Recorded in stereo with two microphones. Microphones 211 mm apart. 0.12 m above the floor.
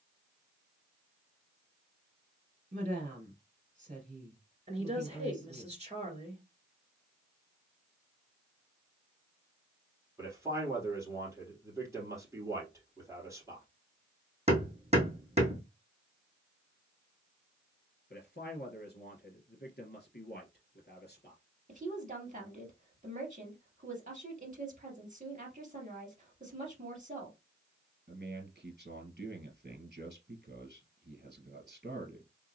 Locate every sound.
2.7 s a woman speaking: 40° right (ahead or behind), 2.5 m
4.7 s a woman speaking: 30° right (ahead or behind), 2 m
10.2 s a man speaking: 15° right (ahead or behind), 3 m
14.5 s hammering: 30° right (ahead or behind), 2.5 m
18.1 s a man speaking: 50° left (ahead or behind), 2.5 m
21.7 s a woman speaking: 40° right (ahead or behind), 3 m
28.1 s a man speaking: 50° right (ahead or behind), 1.7 m